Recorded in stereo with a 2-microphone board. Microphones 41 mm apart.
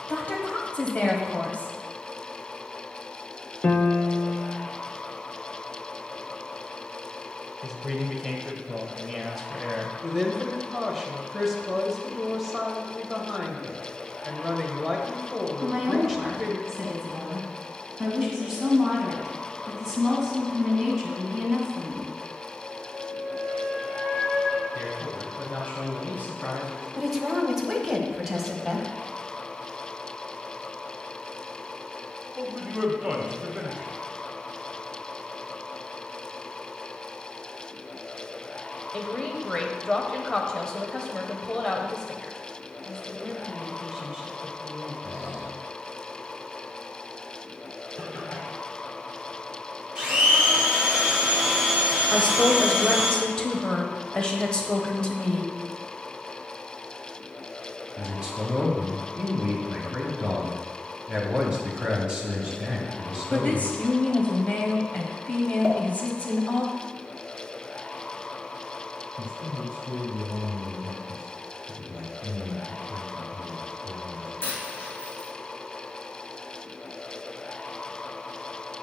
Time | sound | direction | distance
0.1 | a woman speaking | 35° left (ahead or behind) | 1.7 m
3.6 | a piano | 40° left (ahead or behind) | 0.6 m
7.6 | a man speaking | centre (ahead or behind) | 1.1 m
10.0 | a woman speaking | 5° right (ahead or behind) | 1.2 m
15.6 | a woman speaking | 10° right (ahead or behind) | 2.5 m
22.6 | a flute | 10° right (ahead or behind) | 3 m
24.8 | a man speaking | 50° left (ahead or behind) | 3 m
26.9 | a woman speaking | 5° right (ahead or behind) | 1.4 m
32.4 | a man speaking | 30° right (ahead or behind) | 1.5 m
38.9 | a woman speaking | 20° left (ahead or behind) | 1.0 m
42.9 | a woman speaking | 10° right (ahead or behind) | 1.4 m
45.0 | a squeak | 35° right (ahead or behind) | 2.5 m
48.0 | knocking | 45° left (ahead or behind) | 3.5 m
50.0 | a blender | 15° right (ahead or behind) | 3 m
52.1 | a woman speaking | 25° left (ahead or behind) | 1.1 m
58.0 | a man speaking | 20° right (ahead or behind) | 1.9 m
63.3 | a woman speaking | 40° left (ahead or behind) | 1.4 m
65.6 | a pop | 40° right (ahead or behind) | 0.9 m
69.2 | a man speaking | 40° right (ahead or behind) | 2 m
74.4 | a dropped coin | 60° left (ahead or behind) | 3 m